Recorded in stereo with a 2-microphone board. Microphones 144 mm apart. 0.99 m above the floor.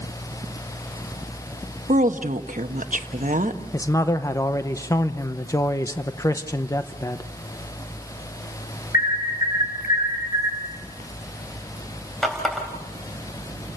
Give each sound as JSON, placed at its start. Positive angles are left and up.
{"t": 1.9, "sound": "a woman speaking", "side_deg": -65, "distance_m": 1.0}
{"t": 3.7, "sound": "a man speaking", "side_deg": 20, "distance_m": 0.7}
{"t": 8.9, "sound": "an alarm", "side_deg": 75, "distance_m": 4.0}
{"t": 12.2, "sound": "a running tap", "side_deg": 5, "distance_m": 3.5}